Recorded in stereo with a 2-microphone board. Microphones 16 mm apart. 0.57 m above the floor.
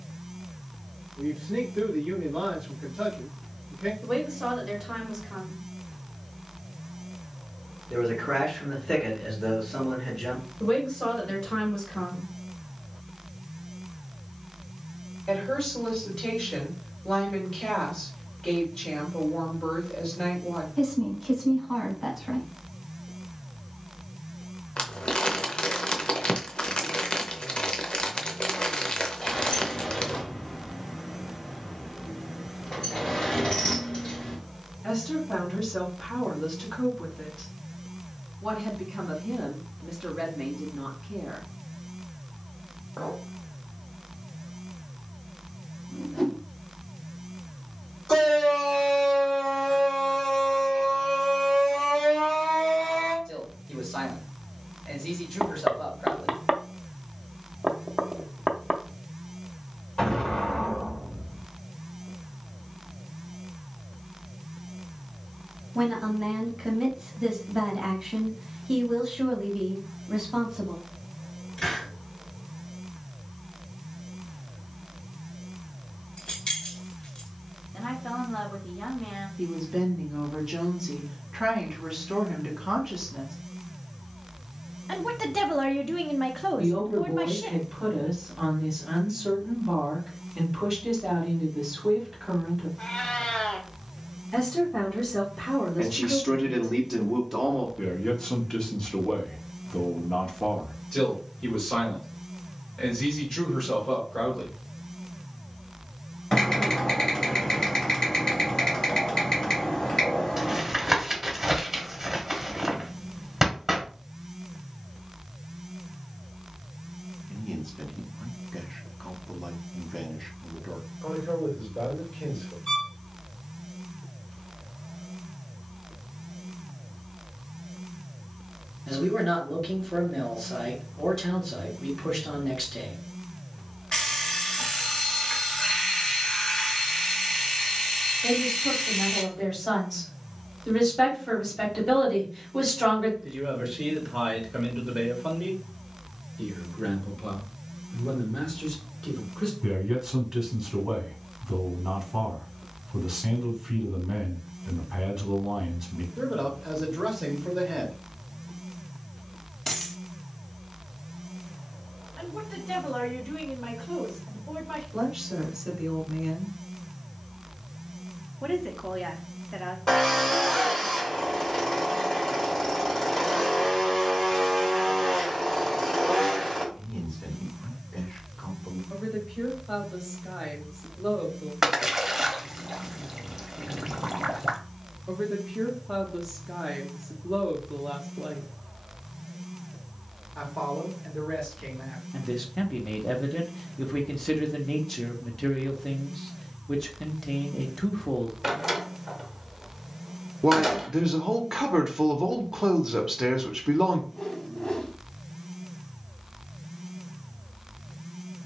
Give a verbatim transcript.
We've sneaked through the Union lines from Kentucky, okay? The Whigs saw that their time was come. There was a crash from the thicket as though someone had jumped. The Whigs saw that their time was come. At her solicitation, Lyman Cass gave Champ a warm berth as night watch. Kiss me, kiss me hard, that's right. Esther found herself powerless to cope with it. What had become of him, Mister Redmain did not care. Still, he was silent, and Zizi drew herself up proudly. When a man commits this bad action, he will surely be responsible. Then I fell in love with a young man. He was bending over Jonesy, trying to restore him to consciousness. And what the devil are you doing in my clothes? The overboard had put us on this uncertain bark and pushed us out into the swift current of... Esther found herself powerless. And she strutted and leaped and whooped almost... They are yet some distance away, though not far. Still, he was silent, and Zizi drew herself up proudly. In the instant, he might dash out the light and vanish in the dark. Polycar with his band of kinsfolk. As we were not looking for a mill site or town site, we pushed on next day. They mistook the mettle of their sons. The respect for respectability was stronger. Did you ever see the tide come into the Bay of Fundy? Dear Grandpapa, and when the master's give a Christmas... They are yet some distance away, though not far, for the sandaled feet of the men and the pads of the lions make... Serve it up as a dressing for the head. And what the devil are you doing in my clothes and aboard my... Lunch, sir, said the old man. What is it, Kolya? Said I. Over the pure cloudless sky was the glow of the... Over the pure cloudless sky was the glow of the last light. I followed, and the rest came after. And this can be made evident if we consider the nature of material things, which contain a twofold... Why, there's a whole cupboard full of old clothes upstairs which belong...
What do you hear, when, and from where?
1.2 s a man speaking: 15° right (ahead or behind), 0.9 m
4.0 s a woman speaking: 5° right (ahead or behind), 1.6 m
7.9 s a man speaking: 35° left (ahead or behind), 1.6 m
10.6 s a woman speaking: 45° left (ahead or behind), 1.4 m
15.3 s a woman speaking: 45° left (ahead or behind), 2 m
20.8 s a woman speaking: centre (ahead or behind), 1.8 m
24.8 s crumpling: 75° left (ahead or behind), 0.5 m
29.2 s a sliding door: 45° left (ahead or behind), 1.2 m
34.8 s a woman speaking: 25° left (ahead or behind), 1.2 m
38.4 s a woman speaking: 25° right (ahead or behind), 1.3 m
43.0 s a clink: 40° left (ahead or behind), 1.0 m
45.9 s a whoosh: 40° left (ahead or behind), 1.6 m
48.1 s a shout: 45° left (ahead or behind), 2.0 m
53.2 s a man speaking: 35° left (ahead or behind), 1.6 m
55.4 s knocking: 10° right (ahead or behind), 0.5 m
60.0 s an explosion: 55° left (ahead or behind), 1.3 m
65.8 s a woman speaking: 35° right (ahead or behind), 0.9 m
71.6 s a hiss: 50° left (ahead or behind), 2 m
76.2 s keys jangling: 60° left (ahead or behind), 0.6 m
77.7 s a woman speaking: 35° left (ahead or behind), 0.9 m
79.4 s a woman speaking: 25° right (ahead or behind), 1.2 m
84.9 s a woman speaking: 10° left (ahead or behind), 0.6 m
86.6 s a woman speaking: 15° right (ahead or behind), 1.6 m
92.8 s a cat meowing: 70° left (ahead or behind), 0.6 m
94.3 s a woman speaking: 40° left (ahead or behind), 1.8 m
95.8 s a man speaking: centre (ahead or behind), 0.7 m
97.8 s a man speaking: 40° left (ahead or behind), 0.9 m
100.9 s a man speaking: 35° left (ahead or behind), 1.4 m
106.3 s typing on a keyboard: 45° left (ahead or behind), 1.6 m
110.4 s tapping: 15° right (ahead or behind), 1.4 m
117.3 s a man speaking: 10° left (ahead or behind), 0.6 m
121.0 s a man speaking: 50° left (ahead or behind), 1.8 m
122.7 s a violin: 35° left (ahead or behind), 0.8 m
128.9 s a man speaking: 30° left (ahead or behind), 1.7 m
133.9 s an alarm clock: 60° left (ahead or behind), 0.8 m
138.2 s a woman speaking: 15° left (ahead or behind), 1.8 m
143.2 s a man speaking: 20° right (ahead or behind), 0.8 m
146.4 s a man speaking: 45° left (ahead or behind), 1.3 m
149.6 s a man speaking: 20° right (ahead or behind), 1.3 m
156.2 s a man speaking: 15° right (ahead or behind), 1.0 m
159.7 s a dropped coin: 20° left (ahead or behind), 0.8 m
162.2 s a woman speaking: 45° left (ahead or behind), 1.7 m
164.9 s a woman speaking: 30° right (ahead or behind), 1.2 m
168.4 s a woman speaking: 10° left (ahead or behind), 0.8 m
169.9 s a drill: 35° left (ahead or behind), 2 m
176.8 s a man speaking: 60° left (ahead or behind), 1.6 m
178.9 s a woman speaking: 5° right (ahead or behind), 1.1 m
181.6 s a splash: 25° right (ahead or behind), 0.5 m
185.1 s a woman speaking: 10° right (ahead or behind), 0.6 m
190.3 s a man speaking: 60° left (ahead or behind), 1.5 m
192.1 s a man speaking: 25° left (ahead or behind), 0.6 m
198.4 s a door slam: 15° right (ahead or behind), 0.9 m
200.4 s a man speaking: 30° right (ahead or behind), 0.6 m
204.1 s a whoosh: 55° left (ahead or behind), 0.7 m